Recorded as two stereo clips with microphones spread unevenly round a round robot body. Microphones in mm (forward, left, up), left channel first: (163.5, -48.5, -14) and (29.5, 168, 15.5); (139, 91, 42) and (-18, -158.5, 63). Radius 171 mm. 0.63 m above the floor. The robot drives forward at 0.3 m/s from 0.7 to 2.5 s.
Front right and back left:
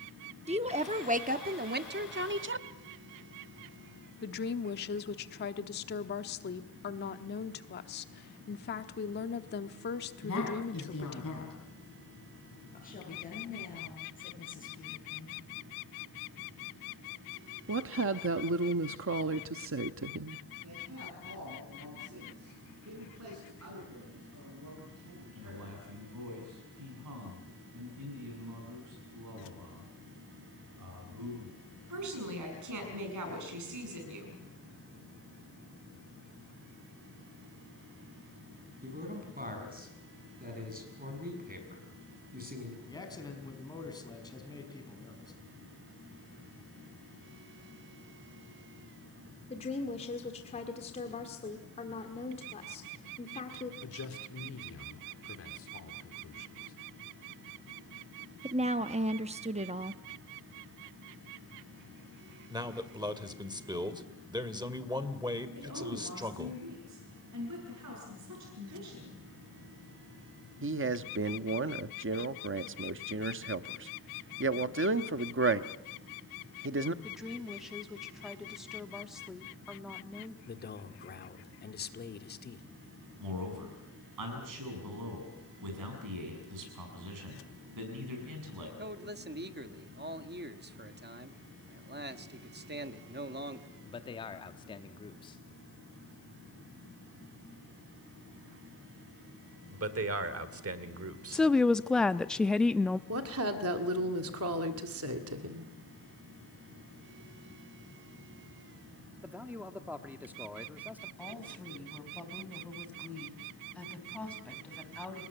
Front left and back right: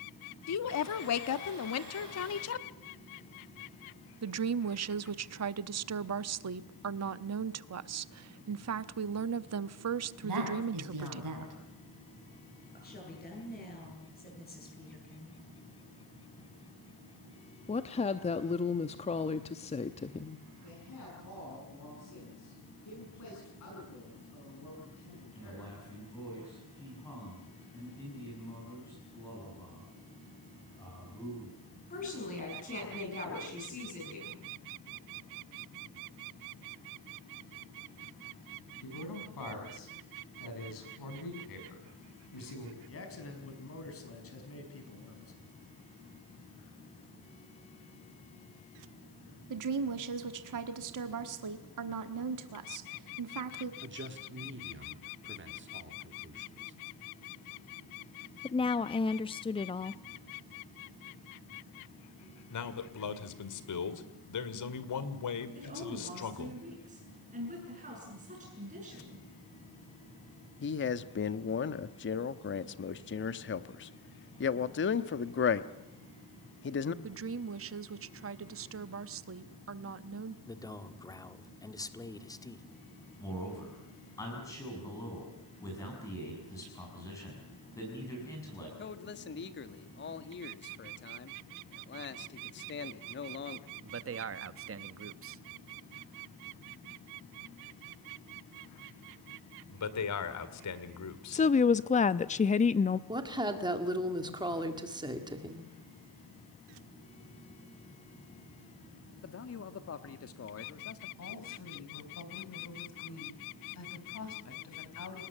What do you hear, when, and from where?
0.5 s a woman speaking: 55° left, 1.2 m; by 2.7 s 85° left, 1.1 m
4.2 s a woman speaking: 100° right, 0.8 m
10.2 s a woman speaking: 110° right, 4.5 m
12.7 s a woman speaking: straight ahead, 9.5 m
17.7 s a woman speaking: 115° left, 0.7 m
20.6 s a man speaking: 100° left, 8 m
25.4 s a man speaking: 140° left, 6.5 m
31.9 s a woman speaking: 125° left, 7 m
38.8 s a man speaking: 65° left, 7 m
42.9 s a man speaking: 15° left, 5.5 m
49.5 s a woman speaking: 125° right, 1.3 m
53.8 s a man speaking: 75° right, 2 m
58.4 s a woman speaking: 80° left, 0.6 m
62.5 s a man speaking: 45° left, 2 m
65.5 s a woman speaking: 170° left, 7.5 m
70.6 s a man speaking: 90° left, 1.0 m
77.0 s a woman speaking: 145° right, 0.9 m
80.5 s a man speaking: 15° right, 1.8 m
83.2 s a man speaking: 140° left, 6.5 m
88.8 s a man speaking: 85° left, 1.4 m
93.8 s a man speaking: 115° right, 0.9 m
99.7 s a man speaking: 90° left, 1.9 m
101.3 s a woman speaking: 15° left, 0.6 m
103.1 s a woman speaking: 160° left, 1.7 m
109.2 s a man speaking: 35° left, 1.2 m
111.2 s a woman speaking: 25° left, 5 m